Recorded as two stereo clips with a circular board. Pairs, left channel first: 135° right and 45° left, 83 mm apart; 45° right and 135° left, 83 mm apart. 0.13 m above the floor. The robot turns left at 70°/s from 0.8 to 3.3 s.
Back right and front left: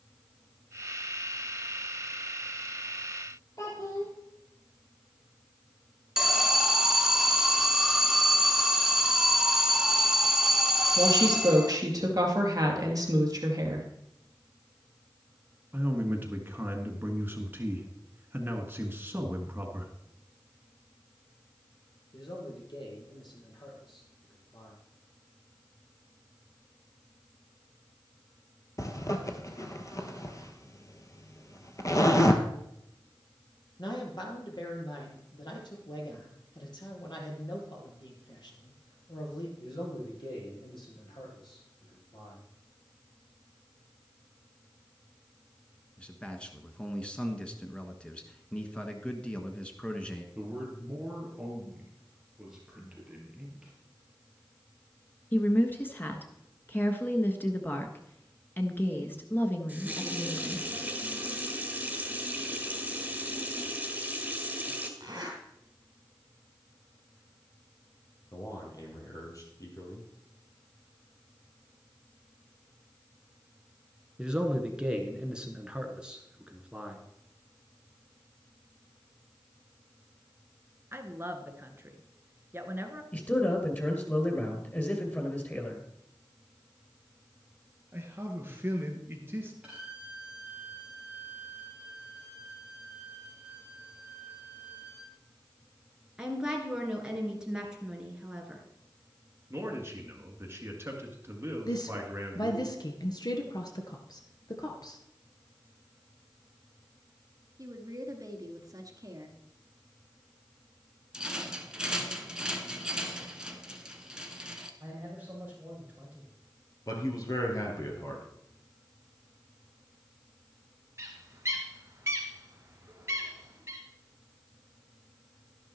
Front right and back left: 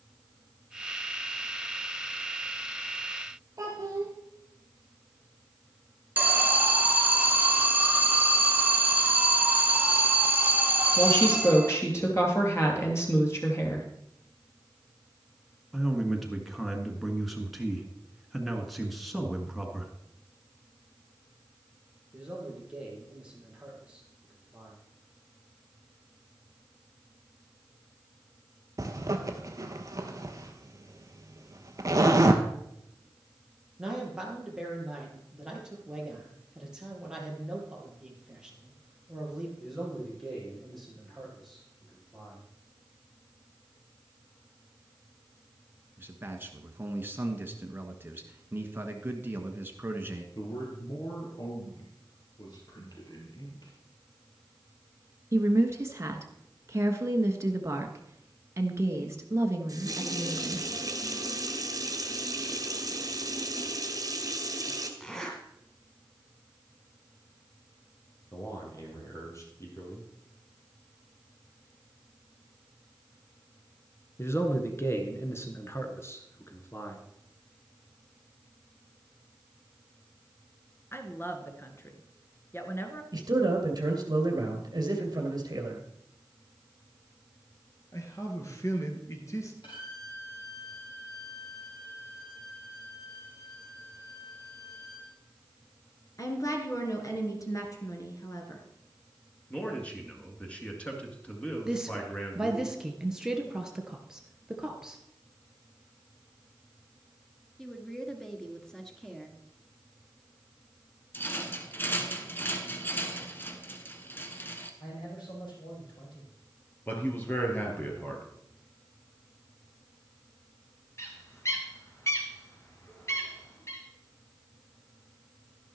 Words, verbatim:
While she spoke, she took off her hat and smoothed her hair. I only meant to be kind and bring you some tea, and now it seems so improper. It is only the gay, innocent, and heartless who can fly. And I am bound to bear in mind that I took Wang An at a time when I had no thought of being fashionable, or of leaving. It is only the gay, innocent, and heartless who can fly. He was a bachelor with only some distant relatives, and he thought a good deal of his protege. The word more only was printed in ink. He removed his hat, carefully lifted the bark, and gazed lovingly at the unicorn. Go on, Amory urged eagerly. It is only the gay and innocent and heartless who can fly. I love the country, yet whenever... He stood up and turned slowly round, as if in front of his tailor. I have a feeling it is... I am glad you are no enemy to matrimony, however. Nor did she know that she attempted to live this, by grand by this gate and straight across the copse. The copse. He would rear the baby with such care. I am ever so much more than twenty. But he was very happy at heart.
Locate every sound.
3.6 s a child speaking: straight behind, 2.5 m
6.2 s an alarm: 115° left, 0.9 m
11.0 s a woman speaking: 5° left, 2.5 m
15.7 s a man speaking: 45° left, 1.5 m
22.1 s a man speaking: 145° right, 4 m
28.8 s a zipper: straight behind, 1.2 m
33.8 s a man speaking: 145° right, 3.5 m
39.6 s a man speaking: 135° right, 6.5 m
46.0 s a man speaking: 160° left, 1.2 m
50.4 s a man speaking: 35° right, 3 m
55.3 s a woman speaking: 170° left, 1.4 m
59.7 s a running tap: 110° left, 1.5 m
65.0 s a zipper: 30° left, 3 m
68.3 s a man speaking: 95° right, 3.5 m
74.2 s a man speaking: 25° right, 1.5 m
80.9 s a woman speaking: straight ahead, 1.4 m
83.1 s a man speaking: 160° left, 2.5 m
87.9 s a man speaking: 10° right, 2 m
89.6 s a violin: 30° right, 4.5 m
96.2 s a woman speaking: 30° right, 2 m
99.5 s a man speaking: 15° left, 1.9 m
101.7 s a woman speaking: 145° right, 1.8 m
107.6 s a woman speaking: 35° left, 1.7 m
111.1 s a rattle: 25° right, 1.1 m
114.8 s a man speaking: 25° right, 5.5 m
116.9 s a man speaking: 105° right, 2.5 m
121.0 s a bird: straight ahead, 2.0 m